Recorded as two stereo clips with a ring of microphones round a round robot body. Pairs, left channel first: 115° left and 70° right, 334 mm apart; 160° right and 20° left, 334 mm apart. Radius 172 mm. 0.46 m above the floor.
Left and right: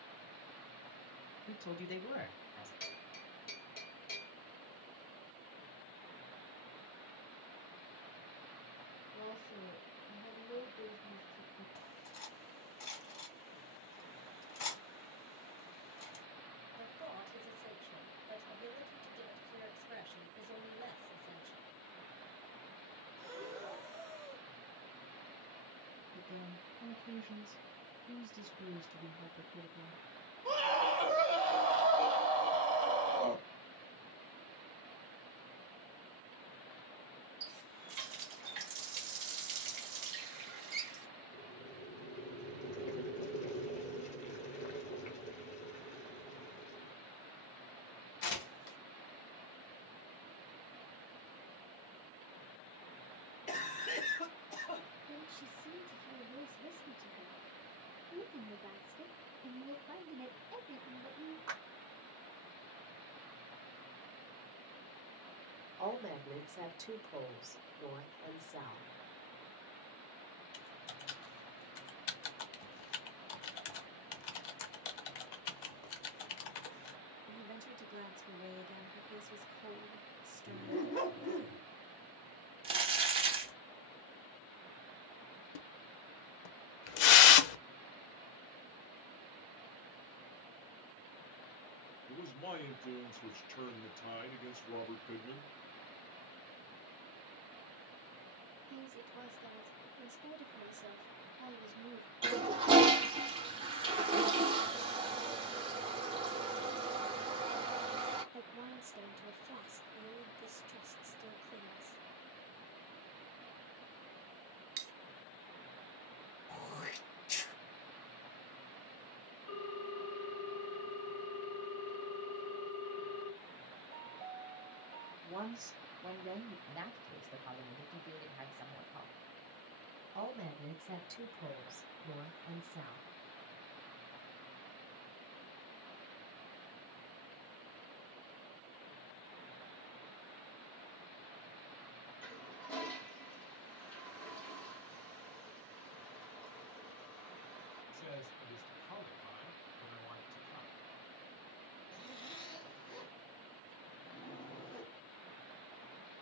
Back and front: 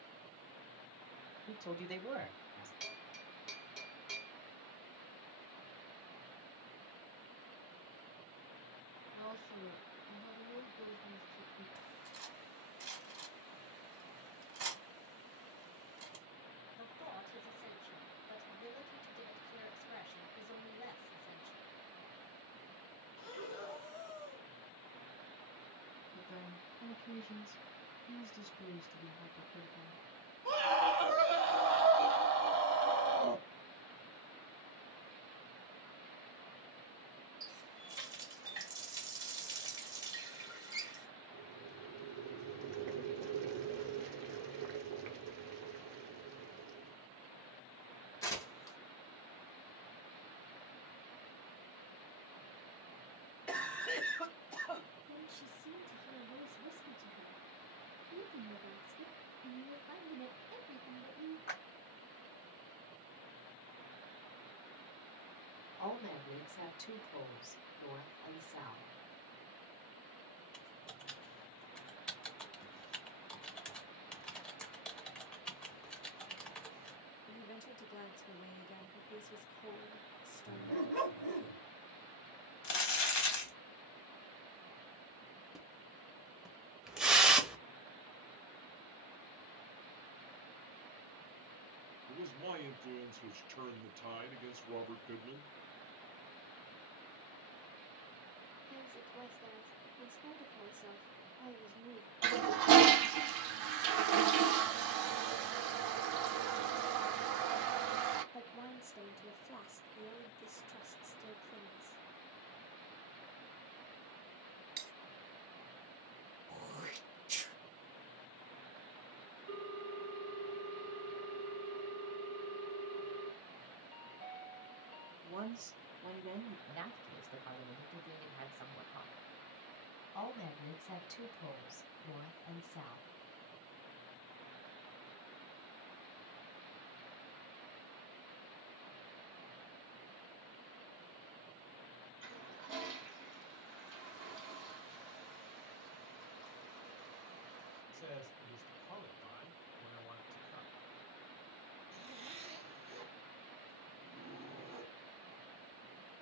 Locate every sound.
1.5 s a man speaking: 135° left, 1.1 m; by 2.7 s 65° left, 1.0 m
2.8 s a bell: 110° left, 1.4 m
9.1 s a woman speaking: 165° left, 1.3 m
11.8 s cutlery clinking: 70° left, 1.7 m
16.7 s a woman speaking: 130° right, 1.9 m
23.2 s breathing: 150° right, 0.9 m
26.1 s a woman speaking: 130° right, 2 m
30.4 s a scream: 5° right, 1.3 m
37.4 s a running tap: 55° right, 1.3 m
41.3 s boiling: 45° left, 0.9 m
48.2 s tearing paper: 120° left, 1.2 m
53.5 s a cough: 125° left, 0.9 m
55.1 s a woman speaking: 5° right, 1.0 m
61.5 s a clap: 105° right, 1.5 m
65.8 s a woman speaking: 145° right, 1.6 m
70.5 s typing on a keyboard: 115° left, 0.7 m
77.3 s a woman speaking: 115° right, 0.8 m
80.5 s a dog barking: 115° left, 1.8 m
82.6 s crumpling: 140° right, 1.3 m
85.5 s a splash: 110° left, 0.6 m
92.1 s a man speaking: 65° left, 0.9 m
98.7 s a woman speaking: 60° right, 1.0 m
102.2 s a toilet flushing: 5° left, 0.7 m
108.3 s a woman speaking: 95° right, 0.7 m
114.8 s cutlery clinking: 30° right, 0.6 m
116.5 s throat clearing: 95° left, 1.2 m
119.5 s a ringtone: 65° left, 1.1 m
123.9 s a chime: 125° right, 1.2 m
125.2 s a woman speaking: 5° right, 0.8 m
126.7 s a woman speaking: 5° left, 1.2 m
130.1 s a woman speaking: 130° right, 1.9 m
142.2 s a toilet flushing: 30° left, 1.3 m
147.9 s a man speaking: 125° left, 2 m
151.9 s a zipper: 60° left, 0.9 m